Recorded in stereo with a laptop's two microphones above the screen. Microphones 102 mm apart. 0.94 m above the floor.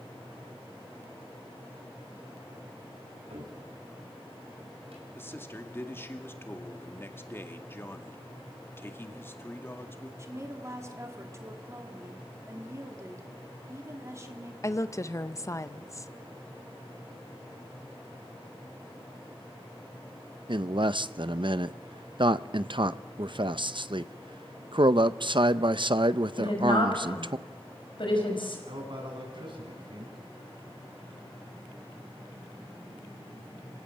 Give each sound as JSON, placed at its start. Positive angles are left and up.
{"t": 3.3, "sound": "a cupboard door", "side_deg": -75, "distance_m": 6.0}
{"t": 5.2, "sound": "a man speaking", "side_deg": 25, "distance_m": 2.0}
{"t": 10.2, "sound": "a woman speaking", "side_deg": -30, "distance_m": 1.9}
{"t": 14.6, "sound": "a woman speaking", "side_deg": 30, "distance_m": 0.6}
{"t": 20.5, "sound": "a man speaking", "side_deg": -55, "distance_m": 0.6}
{"t": 26.4, "sound": "a woman speaking", "side_deg": 55, "distance_m": 5.0}
{"t": 28.7, "sound": "a man speaking", "side_deg": -55, "distance_m": 7.0}